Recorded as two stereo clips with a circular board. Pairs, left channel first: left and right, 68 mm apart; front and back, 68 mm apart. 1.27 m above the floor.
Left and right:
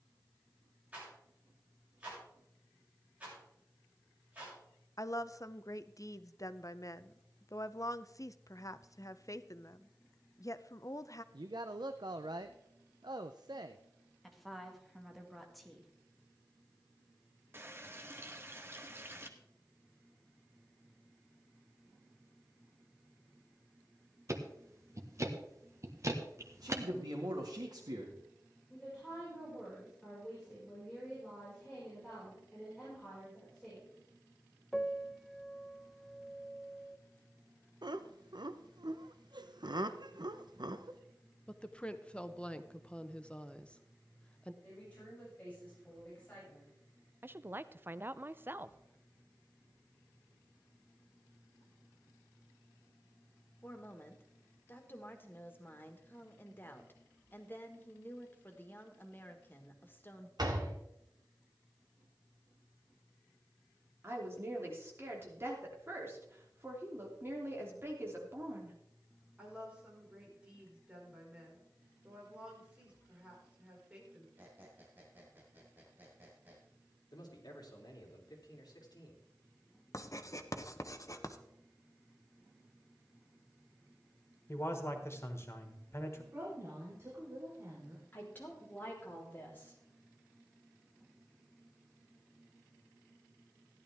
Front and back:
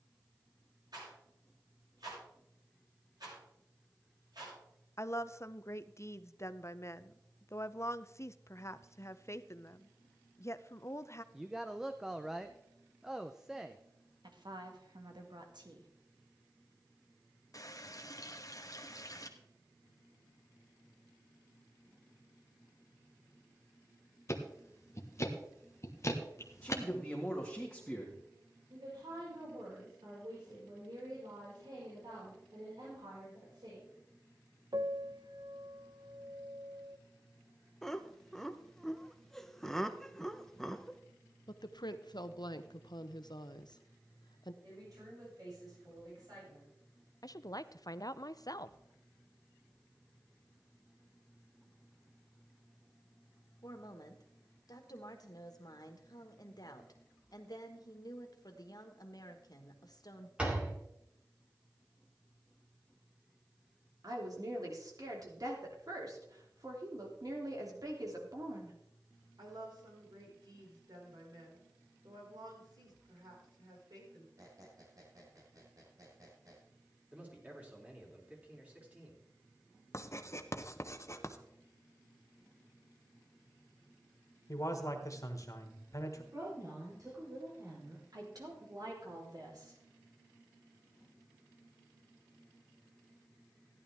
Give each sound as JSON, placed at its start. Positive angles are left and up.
{"t": 0.9, "sound": "a rattle", "azimuth_deg": -160, "distance_m": 7.0}
{"t": 5.0, "sound": "a woman speaking", "azimuth_deg": 50, "distance_m": 0.5}
{"t": 11.3, "sound": "a man speaking", "azimuth_deg": -95, "distance_m": 0.5}
{"t": 14.2, "sound": "a woman speaking", "azimuth_deg": 180, "distance_m": 1.9}
{"t": 17.5, "sound": "a running tap", "azimuth_deg": -35, "distance_m": 1.1}
{"t": 24.3, "sound": "ticking", "azimuth_deg": -45, "distance_m": 1.2}
{"t": 26.6, "sound": "a man speaking", "azimuth_deg": -85, "distance_m": 1.9}
{"t": 28.7, "sound": "a woman speaking", "azimuth_deg": 170, "distance_m": 5.5}
{"t": 34.7, "sound": "a piano", "azimuth_deg": 180, "distance_m": 0.7}
{"t": 37.8, "sound": "laughter", "azimuth_deg": -85, "distance_m": 0.8}
{"t": 41.5, "sound": "a woman speaking", "azimuth_deg": 15, "distance_m": 0.9}
{"t": 44.6, "sound": "a woman speaking", "azimuth_deg": 160, "distance_m": 8.0}
{"t": 47.2, "sound": "a woman speaking", "azimuth_deg": -30, "distance_m": 0.5}
{"t": 53.6, "sound": "a woman speaking", "azimuth_deg": 30, "distance_m": 1.5}
{"t": 60.4, "sound": "a door slam", "azimuth_deg": -105, "distance_m": 2.0}
{"t": 64.0, "sound": "a woman speaking", "azimuth_deg": -145, "distance_m": 3.0}
{"t": 69.4, "sound": "a woman speaking", "azimuth_deg": -165, "distance_m": 5.0}
{"t": 74.4, "sound": "a squeak", "azimuth_deg": -150, "distance_m": 3.0}
{"t": 77.1, "sound": "a man speaking", "azimuth_deg": 110, "distance_m": 3.0}
{"t": 79.9, "sound": "writing", "azimuth_deg": 50, "distance_m": 0.8}
{"t": 84.5, "sound": "a man speaking", "azimuth_deg": 40, "distance_m": 1.6}
{"t": 86.3, "sound": "a woman speaking", "azimuth_deg": -140, "distance_m": 4.0}
{"t": 88.1, "sound": "a woman speaking", "azimuth_deg": 150, "distance_m": 3.5}